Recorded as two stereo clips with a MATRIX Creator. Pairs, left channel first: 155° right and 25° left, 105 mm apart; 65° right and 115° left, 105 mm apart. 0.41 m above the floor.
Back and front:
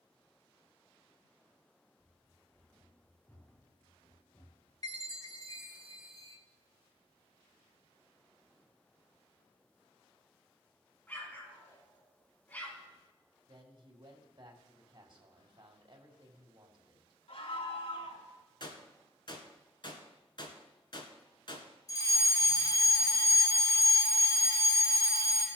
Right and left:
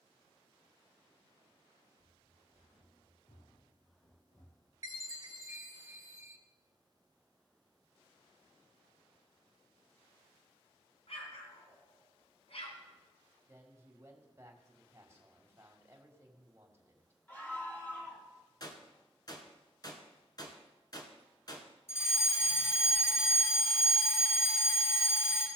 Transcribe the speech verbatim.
Then he went back to the castle and found everything he wanted it.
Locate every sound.
2.0 s running footsteps: 60° right, 4 m; by 4.7 s 110° right, 3.5 m
4.8 s a chime: 165° left, 1.4 m
11.1 s an explosion: 85° right, 2.5 m
13.5 s a man speaking: 55° left, 2 m
17.3 s a scream: 140° right, 3 m
18.6 s a gunshot: 115° right, 1.7 m
21.9 s a fire alarm: 120° right, 2.5 m